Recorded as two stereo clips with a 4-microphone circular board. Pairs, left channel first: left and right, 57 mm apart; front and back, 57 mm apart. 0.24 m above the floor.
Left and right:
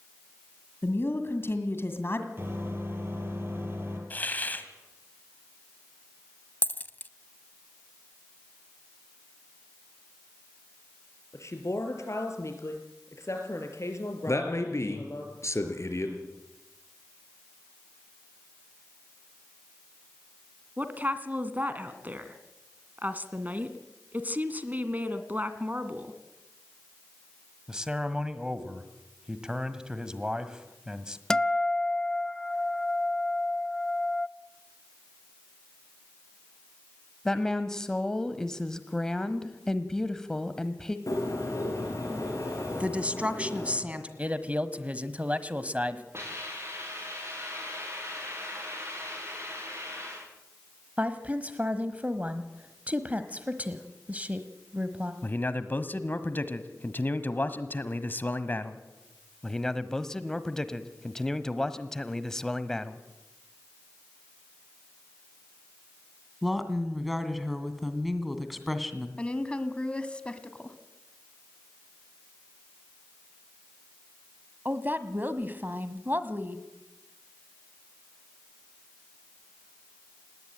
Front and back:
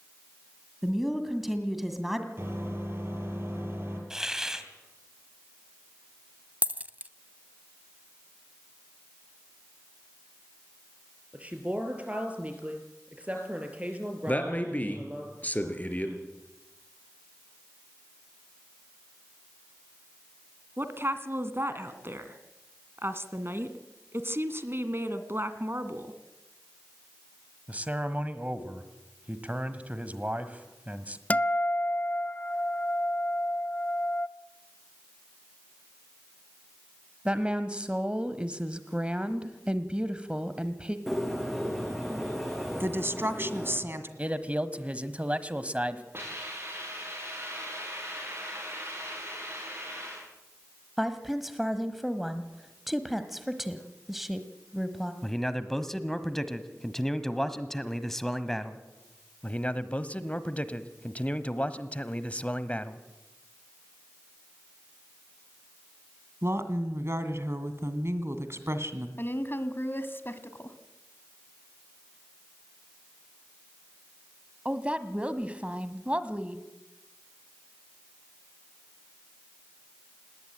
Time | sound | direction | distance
0.8 | a woman speaking | 95° left | 1.9 m
2.4 | a microwave | 135° right | 5 m
4.1 | a hiss | 105° left | 1.6 m
6.6 | a dropped coin | 130° left | 0.6 m
11.3 | a woman speaking | 115° left | 4 m
14.3 | a man speaking | 60° left | 4 m
20.8 | a woman speaking | 145° right | 1.8 m
27.7 | a man speaking | 155° right | 1.5 m
31.3 | a guitar | 20° left | 0.7 m
37.2 | a woman speaking | 150° left | 1.1 m
41.1 | a bird | 95° left | 9.5 m
42.8 | a woman speaking | 150° right | 1.7 m
44.2 | a man speaking | 135° right | 1.1 m
46.1 | a hiss | 135° right | 9.5 m
51.0 | a woman speaking | 95° right | 1.1 m
55.2 | a man speaking | 80° left | 1.1 m
59.4 | a man speaking | 20° left | 1.0 m
66.4 | a woman speaking | straight behind | 2 m
69.2 | a woman speaking | 25° left | 1.7 m
74.7 | a woman speaking | 125° right | 1.3 m